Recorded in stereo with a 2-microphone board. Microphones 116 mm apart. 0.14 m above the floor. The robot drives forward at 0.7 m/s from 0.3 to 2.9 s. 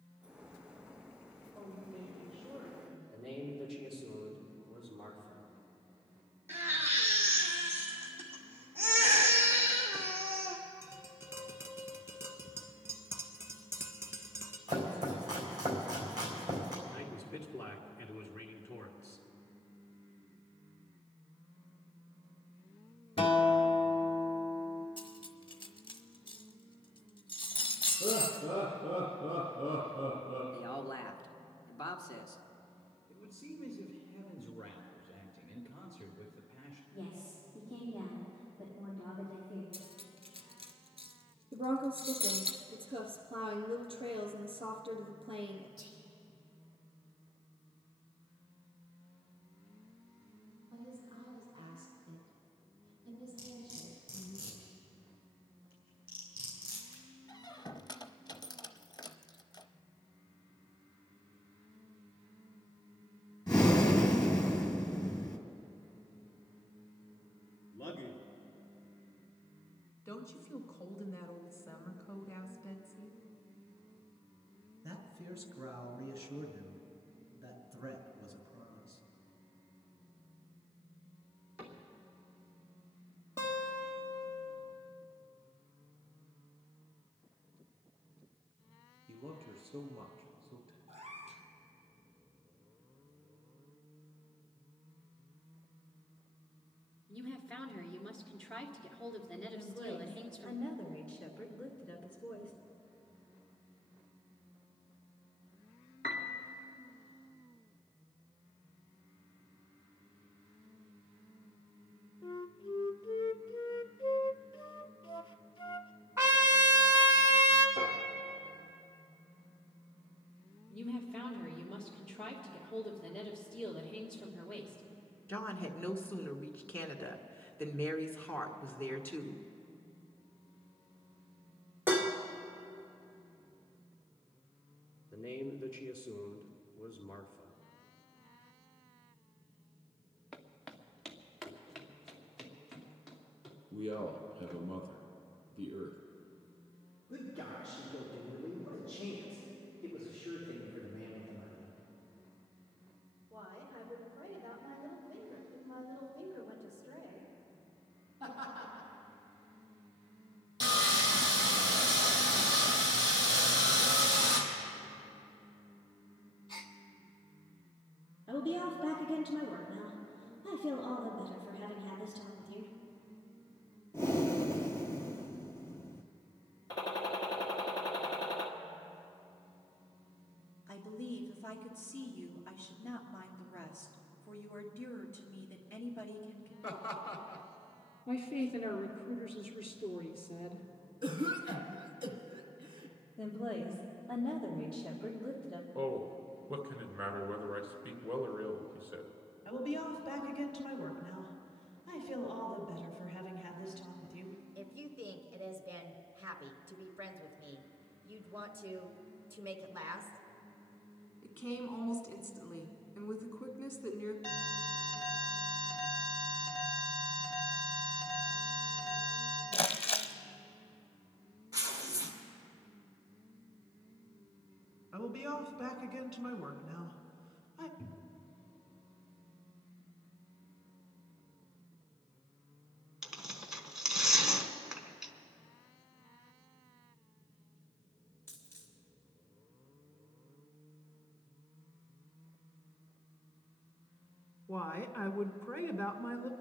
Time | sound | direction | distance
1.6 | a woman speaking | centre (ahead or behind) | 4 m
3.1 | a man speaking | centre (ahead or behind) | 5.5 m
6.5 | a baby crying | 15° right (ahead or behind) | 2.5 m
10.8 | tapping | 20° right (ahead or behind) | 1.5 m
14.7 | chopping | 35° right (ahead or behind) | 4.5 m
16.9 | a man speaking | 25° left (ahead or behind) | 2 m
23.2 | a guitar | 50° left (ahead or behind) | 2.0 m
25.0 | cutlery clinking | 45° left (ahead or behind) | 1.2 m
28.0 | laughter | 50° right (ahead or behind) | 3 m
30.5 | a man speaking | 35° left (ahead or behind) | 1.3 m
33.1 | a man speaking | 40° left (ahead or behind) | 2.5 m
36.9 | a woman speaking | 15° left (ahead or behind) | 5 m
39.7 | cutlery clinking | 55° right (ahead or behind) | 1.4 m
41.5 | a woman speaking | 50° right (ahead or behind) | 2.5 m
45.8 | whispering | 40° right (ahead or behind) | 5 m
50.7 | a woman speaking | 45° right (ahead or behind) | 6 m
53.4 | cutlery clinking | 45° right (ahead or behind) | 4.5 m
57.3 | a squeak | 40° left (ahead or behind) | 0.7 m
63.5 | breathing | 30° left (ahead or behind) | 1.8 m
67.7 | a man speaking | 25° left (ahead or behind) | 2.5 m
70.0 | a woman speaking | 25° left (ahead or behind) | 1.1 m
74.8 | a man speaking | 25° right (ahead or behind) | 2 m
81.6 | a cupboard door | 15° right (ahead or behind) | 3 m
83.4 | a guitar | 25° left (ahead or behind) | 2 m
89.1 | a man speaking | 50° right (ahead or behind) | 2.5 m
90.9 | a cat meowing | 60° right (ahead or behind) | 1.4 m
97.1 | a woman speaking | 5° left (ahead or behind) | 1.7 m
99.5 | a woman speaking | 10° left (ahead or behind) | 2 m
106.0 | a piano | 65° left (ahead or behind) | 2 m
112.2 | a flute | 45° left (ahead or behind) | 0.5 m
116.2 | a trumpet | 20° right (ahead or behind) | 1.6 m
117.8 | a piano | 55° right (ahead or behind) | 3 m
120.7 | a woman speaking | 10° left (ahead or behind) | 3.5 m
125.3 | a woman speaking | 15° left (ahead or behind) | 1.3 m
131.9 | dishes clattering | 15° right (ahead or behind) | 1.6 m
135.1 | a man speaking | 40° left (ahead or behind) | 1.7 m
140.3 | footsteps | 5° left (ahead or behind) | 1.1 m
143.7 | a man speaking | 50° right (ahead or behind) | 2.5 m
147.1 | a man speaking | 15° left (ahead or behind) | 6 m
153.3 | a woman speaking | 20° right (ahead or behind) | 4.5 m
158.2 | laughter | 40° right (ahead or behind) | 5.5 m
160.6 | sawing | 40° right (ahead or behind) | 3 m
166.5 | a gasp | 45° left (ahead or behind) | 1.4 m
168.3 | a woman speaking | 45° left (ahead or behind) | 5 m
173.9 | breathing | 25° left (ahead or behind) | 0.9 m
176.7 | a gunshot | 35° left (ahead or behind) | 1.7 m
180.7 | a woman speaking | 20° left (ahead or behind) | 2.5 m
186.6 | laughter | 35° left (ahead or behind) | 1.4 m
188.1 | a woman speaking | 50° left (ahead or behind) | 2.5 m
191.0 | a cough | 40° right (ahead or behind) | 2 m
193.2 | a woman speaking | 10° left (ahead or behind) | 4 m
195.8 | a man speaking | 15° right (ahead or behind) | 1.8 m
199.4 | a woman speaking | 50° left (ahead or behind) | 1.9 m
204.6 | a woman speaking | 20° right (ahead or behind) | 1.1 m
211.2 | a woman speaking | 15° left (ahead or behind) | 1.4 m
214.2 | an alarm | 10° left (ahead or behind) | 6 m
219.5 | crumpling | 55° left (ahead or behind) | 1.1 m
221.5 | tearing paper | 30° right (ahead or behind) | 1.7 m
224.9 | a woman speaking | 5° right (ahead or behind) | 1.6 m
227.8 | a cupboard door | 25° left (ahead or behind) | 1.8 m
233.0 | tearing paper | 5° right (ahead or behind) | 1.2 m
238.3 | a dropped coin | 25° left (ahead or behind) | 3.5 m
244.5 | a woman speaking | 20° left (ahead or behind) | 1.0 m